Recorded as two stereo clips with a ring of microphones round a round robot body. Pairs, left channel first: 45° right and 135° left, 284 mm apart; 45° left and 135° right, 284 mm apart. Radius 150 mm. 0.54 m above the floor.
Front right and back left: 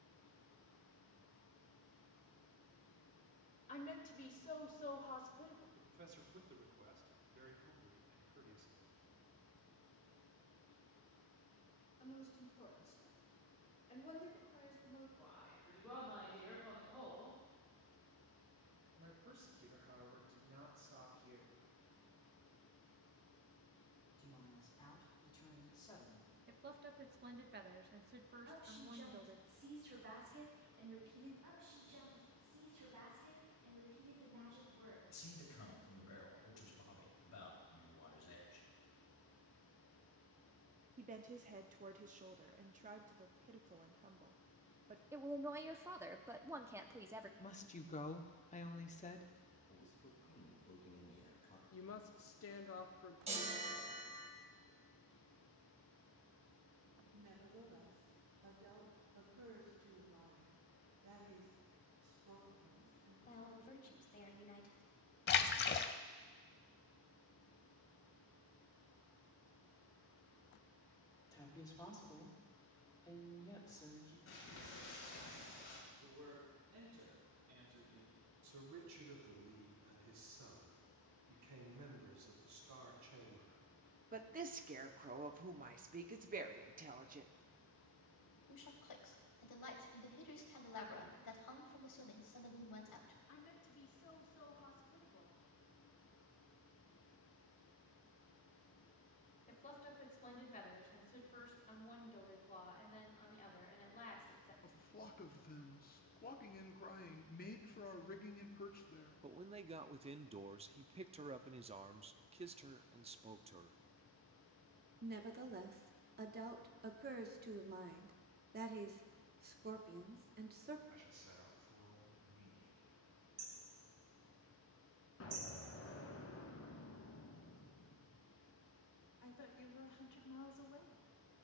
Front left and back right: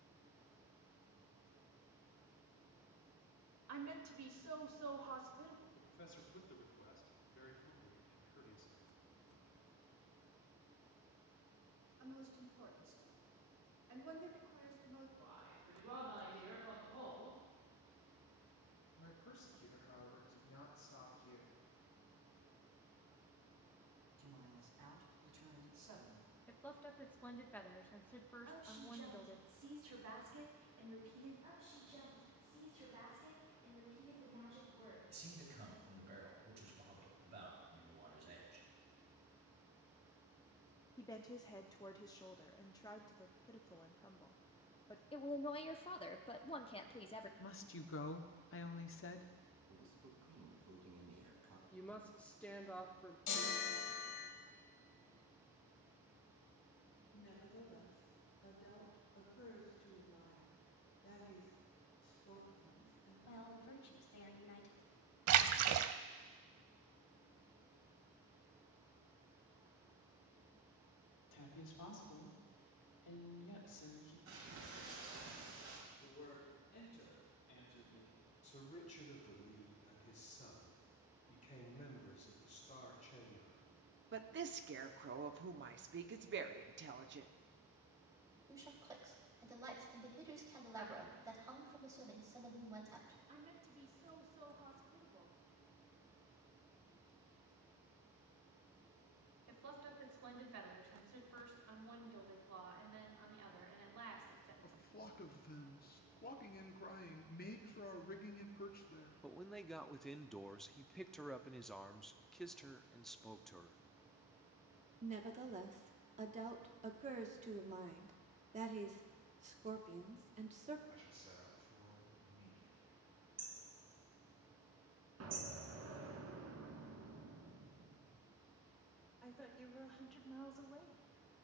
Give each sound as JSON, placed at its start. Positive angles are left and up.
{"t": 3.7, "sound": "a woman speaking", "azimuth_deg": -105, "distance_m": 2.5}
{"t": 5.8, "sound": "a man speaking", "azimuth_deg": 90, "distance_m": 2.5}
{"t": 12.0, "sound": "a woman speaking", "azimuth_deg": -110, "distance_m": 3.0}
{"t": 15.2, "sound": "a woman speaking", "azimuth_deg": -135, "distance_m": 6.5}
{"t": 19.0, "sound": "a man speaking", "azimuth_deg": 85, "distance_m": 2.5}
{"t": 24.2, "sound": "a man speaking", "azimuth_deg": -120, "distance_m": 4.0}
{"t": 26.5, "sound": "a woman speaking", "azimuth_deg": 125, "distance_m": 1.3}
{"t": 28.4, "sound": "a woman speaking", "azimuth_deg": -170, "distance_m": 5.5}
{"t": 31.4, "sound": "a woman speaking", "azimuth_deg": 155, "distance_m": 5.5}
{"t": 35.1, "sound": "a man speaking", "azimuth_deg": -80, "distance_m": 7.0}
{"t": 41.0, "sound": "a woman speaking", "azimuth_deg": 110, "distance_m": 0.8}
{"t": 45.1, "sound": "a woman speaking", "azimuth_deg": 70, "distance_m": 0.9}
{"t": 47.4, "sound": "a woman speaking", "azimuth_deg": 15, "distance_m": 1.0}
{"t": 49.7, "sound": "a man speaking", "azimuth_deg": -110, "distance_m": 4.5}
{"t": 51.7, "sound": "a woman speaking", "azimuth_deg": -40, "distance_m": 1.0}
{"t": 53.3, "sound": "a chime", "azimuth_deg": 65, "distance_m": 2.0}
{"t": 57.1, "sound": "a woman speaking", "azimuth_deg": 100, "distance_m": 6.0}
{"t": 63.2, "sound": "a woman speaking", "azimuth_deg": 15, "distance_m": 3.0}
{"t": 65.3, "sound": "a splash", "azimuth_deg": -100, "distance_m": 0.6}
{"t": 71.3, "sound": "a woman speaking", "azimuth_deg": 30, "distance_m": 3.5}
{"t": 74.3, "sound": "crumpling", "azimuth_deg": -90, "distance_m": 7.0}
{"t": 76.0, "sound": "a man speaking", "azimuth_deg": 105, "distance_m": 5.5}
{"t": 78.4, "sound": "a man speaking", "azimuth_deg": 110, "distance_m": 4.5}
{"t": 84.1, "sound": "a woman speaking", "azimuth_deg": -170, "distance_m": 1.0}
{"t": 88.5, "sound": "a woman speaking", "azimuth_deg": -55, "distance_m": 3.0}
{"t": 93.3, "sound": "a woman speaking", "azimuth_deg": -70, "distance_m": 2.0}
{"t": 99.5, "sound": "a woman speaking", "azimuth_deg": -105, "distance_m": 3.0}
{"t": 104.6, "sound": "a man speaking", "azimuth_deg": 0, "distance_m": 1.1}
{"t": 109.2, "sound": "a man speaking", "azimuth_deg": 130, "distance_m": 0.6}
{"t": 115.0, "sound": "a woman speaking", "azimuth_deg": 170, "distance_m": 1.3}
{"t": 120.9, "sound": "a man speaking", "azimuth_deg": 155, "distance_m": 5.0}
{"t": 123.4, "sound": "hammering", "azimuth_deg": 165, "distance_m": 2.5}
{"t": 125.2, "sound": "an explosion", "azimuth_deg": -90, "distance_m": 1.6}
{"t": 129.2, "sound": "a woman speaking", "azimuth_deg": -45, "distance_m": 2.5}